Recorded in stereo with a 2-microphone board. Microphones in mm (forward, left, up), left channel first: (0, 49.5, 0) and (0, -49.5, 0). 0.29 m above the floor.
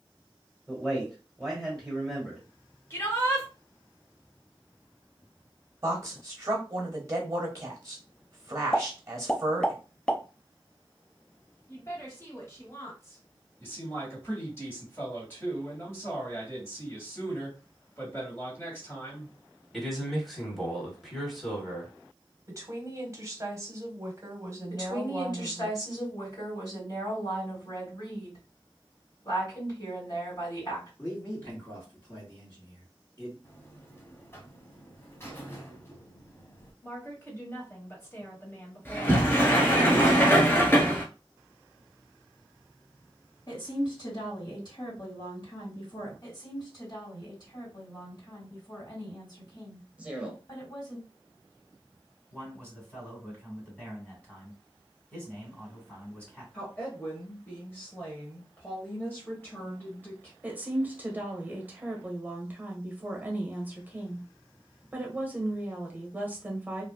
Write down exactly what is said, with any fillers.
But wait, why hadn't he remembered? Get off! Box struck one of the dead water cats, flashed as fur. You'd better see what she wants. You seem like a pretty decent fellow, too, and I'm sorry I didn't see you sooner, but better luck next time. It is a mixing bowl of pure silver. Between the interstices of wicker was a Between narrow the line interstices of, of wicker was a narrow line of red reed, blackened here and there by the act. Leave me, Pencroft, replied the engineer. It... Margaret could do nothing but stare at the man before her. It seemed to Dolly a terribly long time before it seemed to Dolly a terribly long time before any answer came. Zero. But it wasn't. One was the fellow who had come with the Baron that time. His name, Otto found, was Cap. How Edwin, being slain, Paulinus returned into... It seemed to Dolly a terribly long time before any answer came. But it was in reality less than five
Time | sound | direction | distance
0.7 | a man speaking | centre (ahead or behind) | 1.5 m
2.9 | a shout | 25° left (ahead or behind) | 1.1 m
5.8 | a woman speaking | 30° right (ahead or behind) | 1.0 m
8.7 | a pop | 10° left (ahead or behind) | 0.5 m
11.7 | a woman speaking | 30° left (ahead or behind) | 1.9 m
13.6 | a man speaking | 25° left (ahead or behind) | 1.8 m
19.7 | a man speaking | centre (ahead or behind) | 1.5 m
22.5 | a woman speaking | 30° right (ahead or behind) | 1.2 m
24.7 | a woman speaking | 40° left (ahead or behind) | 2.5 m
31.0 | a man speaking | 30° left (ahead or behind) | 2 m
33.4 | a buzzer | 25° left (ahead or behind) | 1.0 m
36.8 | a woman speaking | 25° left (ahead or behind) | 1.3 m
38.9 | a sliding door | 20° left (ahead or behind) | 1.0 m
43.5 | a woman speaking | 50° left (ahead or behind) | 1.8 m
46.2 | a woman speaking | 45° left (ahead or behind) | 2 m
50.0 | a man speaking | 15° right (ahead or behind) | 1.1 m
52.3 | a man speaking | 15° left (ahead or behind) | 2.5 m
56.5 | a woman speaking | 20° left (ahead or behind) | 1.2 m
60.4 | a woman speaking | 20° right (ahead or behind) | 0.9 m